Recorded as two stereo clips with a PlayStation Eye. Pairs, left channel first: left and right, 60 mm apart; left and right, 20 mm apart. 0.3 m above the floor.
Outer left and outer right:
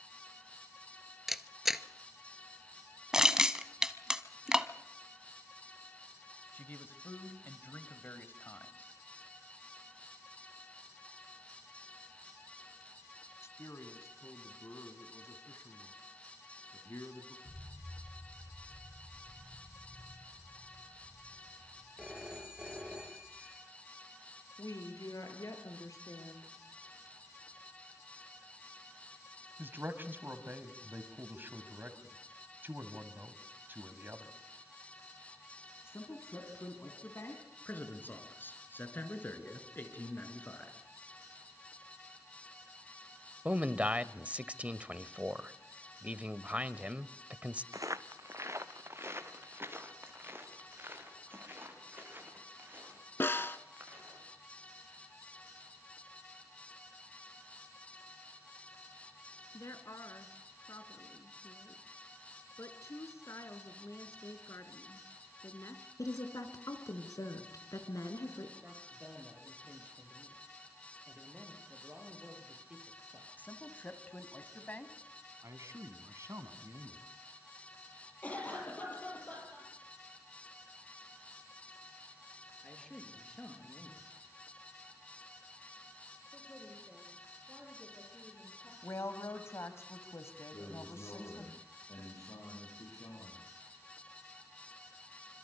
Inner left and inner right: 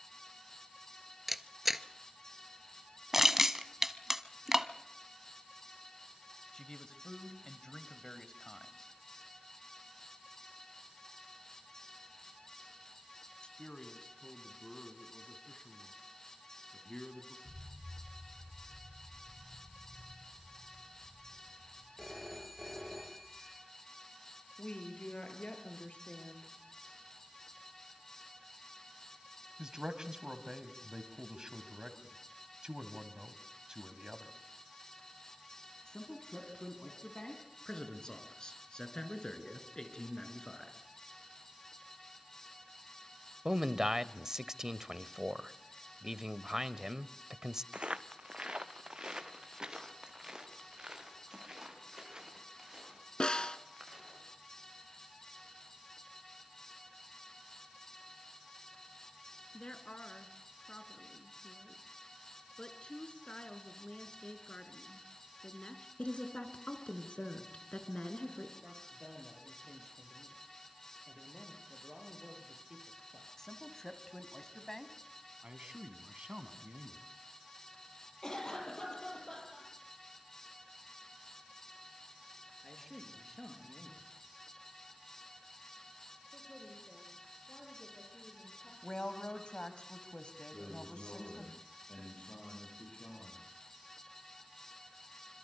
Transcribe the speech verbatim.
She gave us food and drink of various kinds. Sirius told the bird it was a fisherman, but here the bird... We do not yet understand. His directions were obeyed, and they pulled ashore directly, two in one boat, two in the other. Simple trip to an oyster bank? President's Office, September thirtieth, eighteen ninety-five. Bowman died in sixteen twenty-four, leaving behind him a cons- There are, properly, he wrote, but two styles of landscape gardening. The next, it is a fact often observed that men have written Rock Velma in Prince Henry, and in a moment the drawling voice of the speaker stopped. Simple trip to an oyster bank? I assure you, I shall not be angry. I assure you, I shall not be angry. Railroad tracks were twisted and over six hundred. And Sean to Sean.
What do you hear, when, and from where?
1.3 s a camera shutter: 5° right (ahead or behind), 0.9 m
3.1 s crushing: 10° right (ahead or behind), 1.2 m
6.5 s a man speaking: 35° left (ahead or behind), 2.0 m
13.4 s a man speaking: 50° left (ahead or behind), 2.5 m
17.4 s an explosion: 15° left (ahead or behind), 6 m
22.0 s a phone ringing: 10° right (ahead or behind), 4.5 m
24.6 s a woman speaking: 70° left (ahead or behind), 5.5 m
29.6 s a man speaking: 35° right (ahead or behind), 2.5 m
35.9 s a man speaking: 40° left (ahead or behind), 3 m
37.6 s a man speaking: 35° left (ahead or behind), 4.5 m
43.5 s a man speaking: 25° right (ahead or behind), 0.9 m
47.7 s footsteps: 70° right (ahead or behind), 1.1 m; by 54.2 s 30° right (ahead or behind), 10.5 m
53.2 s a snare drum: 40° left (ahead or behind), 1.3 m
59.5 s a woman speaking: 55° left (ahead or behind), 3 m
66.0 s a woman speaking: 70° left (ahead or behind), 3.5 m
68.6 s a man speaking: 20° right (ahead or behind), 7.5 m
73.4 s a man speaking: 30° left (ahead or behind), 2.5 m
75.4 s a man speaking: 60° right (ahead or behind), 2.5 m
78.2 s a cough: 25° left (ahead or behind), 10 m
82.6 s a man speaking: 15° left (ahead or behind), 6.5 m
86.3 s a woman speaking: 10° left (ahead or behind), 7.5 m
88.8 s a woman speaking: 50° left (ahead or behind), 1.8 m
90.5 s a man speaking: 80° left, 9.5 m